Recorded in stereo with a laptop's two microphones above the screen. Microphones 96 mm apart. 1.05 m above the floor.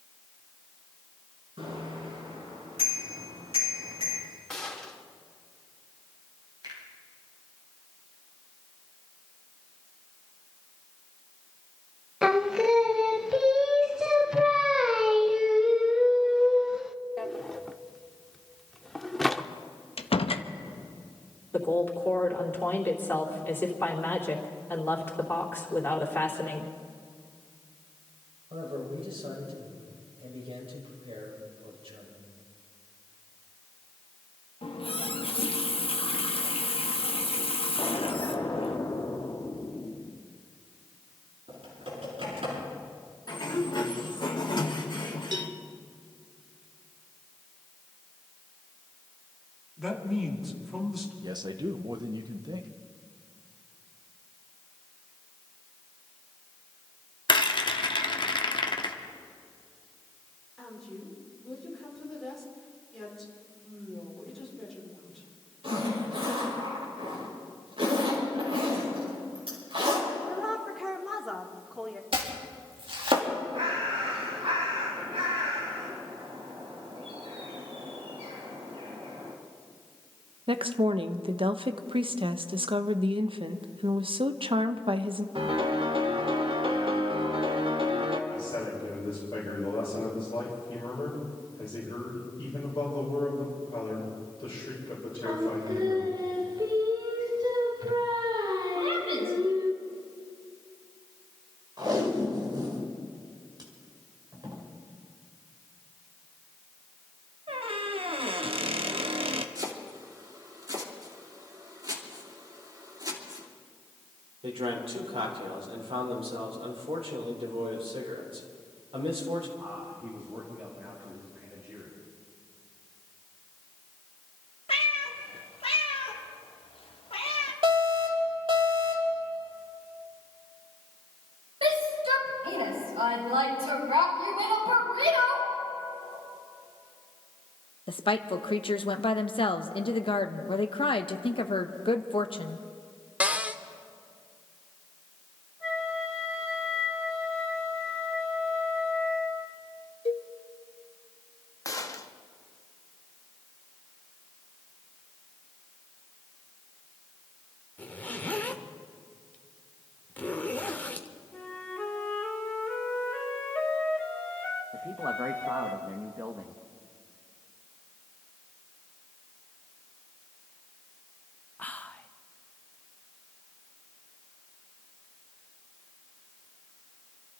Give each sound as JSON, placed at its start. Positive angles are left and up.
{"t": 1.6, "sound": "a bicycle bell", "side_deg": -75, "distance_m": 8.5}
{"t": 4.5, "sound": "a gunshot", "side_deg": 10, "distance_m": 2.5}
{"t": 6.6, "sound": "a finger snap", "side_deg": -50, "distance_m": 5.0}
{"t": 12.2, "sound": "singing", "side_deg": -5, "distance_m": 0.6}
{"t": 17.2, "sound": "a drawer", "side_deg": 5, "distance_m": 0.7}
{"t": 20.0, "sound": "a door slam", "side_deg": 80, "distance_m": 0.7}
{"t": 21.5, "sound": "a woman speaking", "side_deg": 20, "distance_m": 3.5}
{"t": 28.5, "sound": "a man speaking", "side_deg": -75, "distance_m": 5.0}
{"t": 34.6, "sound": "a running tap", "side_deg": 75, "distance_m": 1.0}
{"t": 37.8, "sound": "an explosion", "side_deg": 45, "distance_m": 1.6}
{"t": 41.5, "sound": "typing on a keyboard", "side_deg": -85, "distance_m": 8.0}
{"t": 43.3, "sound": "a sliding door", "side_deg": 50, "distance_m": 2.0}
{"t": 45.3, "sound": "a cowbell", "side_deg": -50, "distance_m": 1.4}
{"t": 49.8, "sound": "a man speaking", "side_deg": 0, "distance_m": 2.0}
{"t": 51.2, "sound": "a man speaking", "side_deg": -45, "distance_m": 0.9}
{"t": 57.3, "sound": "a rattle", "side_deg": 55, "distance_m": 1.2}
{"t": 60.6, "sound": "a woman speaking", "side_deg": 5, "distance_m": 4.0}
{"t": 65.6, "sound": "a zipper", "side_deg": -75, "distance_m": 5.5}
{"t": 70.3, "sound": "a woman speaking", "side_deg": -5, "distance_m": 2.5}
{"t": 72.1, "sound": "chopping", "side_deg": -65, "distance_m": 2.5}
{"t": 73.5, "sound": "a bird", "side_deg": -85, "distance_m": 4.0}
{"t": 80.5, "sound": "a woman speaking", "side_deg": -65, "distance_m": 0.8}
{"t": 85.3, "sound": "a piano", "side_deg": -65, "distance_m": 1.4}
{"t": 88.3, "sound": "a man speaking", "side_deg": 35, "distance_m": 4.0}
{"t": 95.2, "sound": "singing", "side_deg": -45, "distance_m": 1.7}
{"t": 98.7, "sound": "a woman speaking", "side_deg": -85, "distance_m": 6.5}
{"t": 101.8, "sound": "tape being pulled", "side_deg": -45, "distance_m": 2.5}
{"t": 107.5, "sound": "a squeak", "side_deg": -70, "distance_m": 1.0}
{"t": 109.5, "sound": "chopping", "side_deg": -40, "distance_m": 3.0}
{"t": 114.4, "sound": "a man speaking", "side_deg": -85, "distance_m": 4.0}
{"t": 119.6, "sound": "a man speaking", "side_deg": -30, "distance_m": 2.0}
{"t": 124.7, "sound": "a cat meowing", "side_deg": 75, "distance_m": 1.3}
{"t": 127.6, "sound": "an alarm", "side_deg": -65, "distance_m": 3.5}
{"t": 131.6, "sound": "a shout", "side_deg": -80, "distance_m": 6.0}
{"t": 137.9, "sound": "a woman speaking", "side_deg": 65, "distance_m": 0.8}
{"t": 143.2, "sound": "a cupboard door", "side_deg": -15, "distance_m": 0.7}
{"t": 145.6, "sound": "a flute", "side_deg": 0, "distance_m": 4.0}
{"t": 150.1, "sound": "a cowbell", "side_deg": 75, "distance_m": 1.0}
{"t": 151.7, "sound": "a gunshot", "side_deg": 35, "distance_m": 0.7}
{"t": 157.8, "sound": "a zipper", "side_deg": 15, "distance_m": 1.2}
{"t": 161.3, "sound": "a flute", "side_deg": 15, "distance_m": 1.4}
{"t": 164.7, "sound": "a man speaking", "side_deg": -30, "distance_m": 1.0}
{"t": 171.6, "sound": "whispering", "side_deg": 15, "distance_m": 0.6}